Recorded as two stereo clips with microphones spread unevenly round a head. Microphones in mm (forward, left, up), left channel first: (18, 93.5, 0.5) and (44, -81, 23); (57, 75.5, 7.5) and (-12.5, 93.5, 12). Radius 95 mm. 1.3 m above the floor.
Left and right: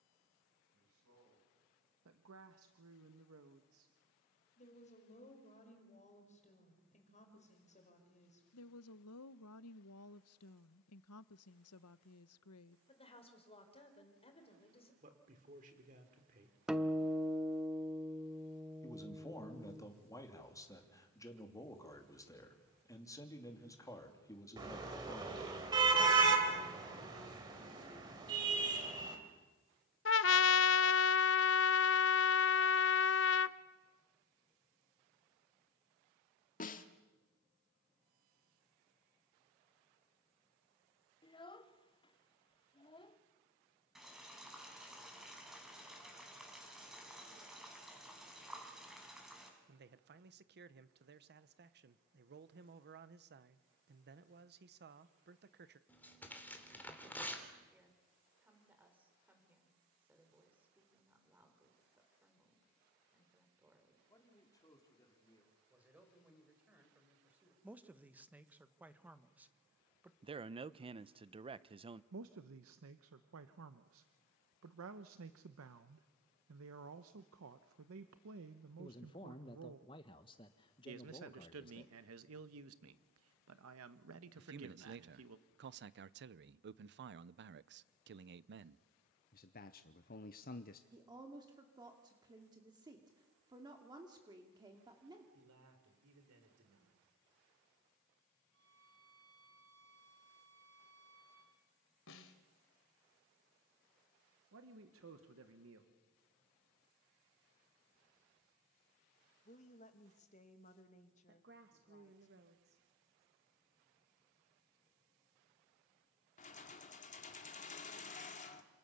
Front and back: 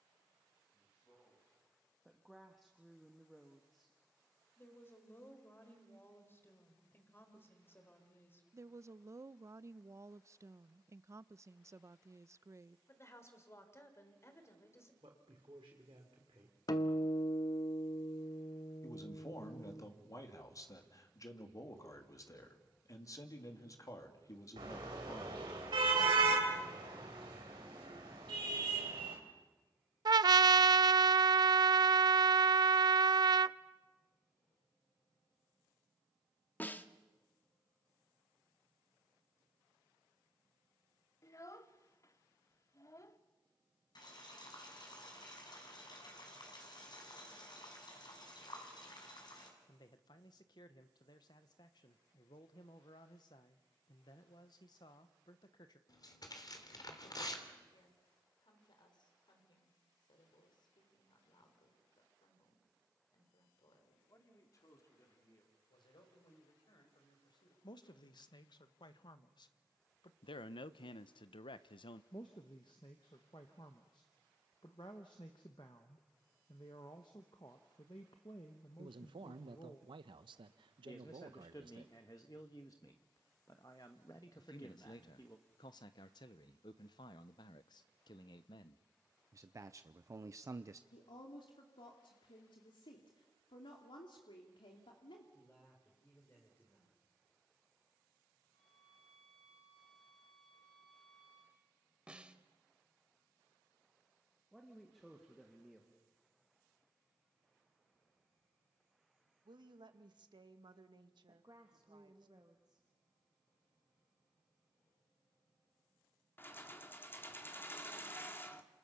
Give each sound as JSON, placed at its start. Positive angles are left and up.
{"t": 0.7, "sound": "a man speaking", "azimuth_deg": -85, "distance_m": 9.5}
{"t": 2.0, "sound": "a woman speaking", "azimuth_deg": -105, "distance_m": 1.3}
{"t": 4.6, "sound": "a woman speaking", "azimuth_deg": 45, "distance_m": 5.0}
{"t": 8.5, "sound": "a woman speaking", "azimuth_deg": 115, "distance_m": 0.7}
{"t": 12.9, "sound": "a woman speaking", "azimuth_deg": 40, "distance_m": 4.5}
{"t": 15.0, "sound": "a man speaking", "azimuth_deg": -135, "distance_m": 3.0}
{"t": 16.7, "sound": "a guitar", "azimuth_deg": 0, "distance_m": 1.2}
{"t": 18.8, "sound": "a man speaking", "azimuth_deg": 25, "distance_m": 3.0}
{"t": 24.6, "sound": "a car horn", "azimuth_deg": -150, "distance_m": 2.5}
{"t": 30.1, "sound": "a trumpet", "azimuth_deg": 135, "distance_m": 0.5}
{"t": 36.6, "sound": "a snare drum", "azimuth_deg": 55, "distance_m": 1.4}
{"t": 41.2, "sound": "a child speaking", "azimuth_deg": 35, "distance_m": 1.7}
{"t": 44.0, "sound": "boiling", "azimuth_deg": 5, "distance_m": 6.5}
{"t": 49.7, "sound": "a man speaking", "azimuth_deg": -50, "distance_m": 1.2}
{"t": 55.9, "sound": "tearing paper", "azimuth_deg": 15, "distance_m": 3.5}
{"t": 57.7, "sound": "a woman speaking", "azimuth_deg": 0, "distance_m": 5.5}
{"t": 64.1, "sound": "a man speaking", "azimuth_deg": 30, "distance_m": 4.0}
{"t": 65.7, "sound": "a man speaking", "azimuth_deg": 0, "distance_m": 5.0}
{"t": 67.6, "sound": "a man speaking", "azimuth_deg": 0, "distance_m": 1.4}
{"t": 70.2, "sound": "a man speaking", "azimuth_deg": -20, "distance_m": 0.8}
{"t": 72.1, "sound": "a man speaking", "azimuth_deg": -80, "distance_m": 0.9}
{"t": 78.8, "sound": "a man speaking", "azimuth_deg": 170, "distance_m": 0.8}
{"t": 80.8, "sound": "a man speaking", "azimuth_deg": -90, "distance_m": 1.2}
{"t": 84.4, "sound": "a man speaking", "azimuth_deg": -55, "distance_m": 0.7}
{"t": 89.3, "sound": "a man speaking", "azimuth_deg": 125, "distance_m": 0.8}
{"t": 90.9, "sound": "a woman speaking", "azimuth_deg": -15, "distance_m": 2.5}
{"t": 95.3, "sound": "a man speaking", "azimuth_deg": -95, "distance_m": 5.0}
{"t": 98.5, "sound": "a violin", "azimuth_deg": -60, "distance_m": 6.0}
{"t": 102.1, "sound": "a snare drum", "azimuth_deg": 95, "distance_m": 2.0}
{"t": 104.5, "sound": "a man speaking", "azimuth_deg": -105, "distance_m": 1.6}
{"t": 109.5, "sound": "a woman speaking", "azimuth_deg": 150, "distance_m": 2.0}
{"t": 111.3, "sound": "a woman speaking", "azimuth_deg": -125, "distance_m": 1.3}
{"t": 116.4, "sound": "keys jangling", "azimuth_deg": 50, "distance_m": 2.0}